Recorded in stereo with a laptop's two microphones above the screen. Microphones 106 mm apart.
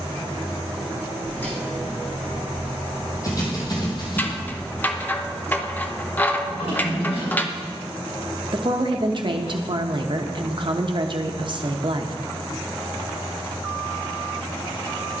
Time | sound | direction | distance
1.2 | footsteps | 15° left (ahead or behind) | 3.5 m
4.2 | scissors | 15° left (ahead or behind) | 0.7 m
6.5 | a drawer | 90° left | 4.5 m
8.5 | a woman speaking | 50° right (ahead or behind) | 0.7 m